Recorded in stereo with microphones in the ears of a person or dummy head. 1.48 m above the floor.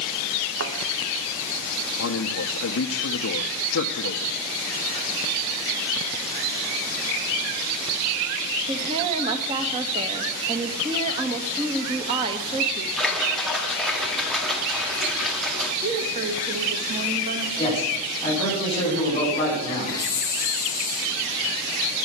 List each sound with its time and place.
0.6 s a thud: 65° right (ahead or behind), 1.9 m
2.0 s a man speaking: 70° left (ahead or behind), 1.2 m
8.7 s a woman speaking: 25° right (ahead or behind), 1.9 m
13.0 s a splash: centre (ahead or behind), 2 m
15.8 s a woman speaking: 40° right (ahead or behind), 1.6 m
17.6 s a man speaking: 25° left (ahead or behind), 9.5 m
19.9 s a hiss: 20° left (ahead or behind), 0.8 m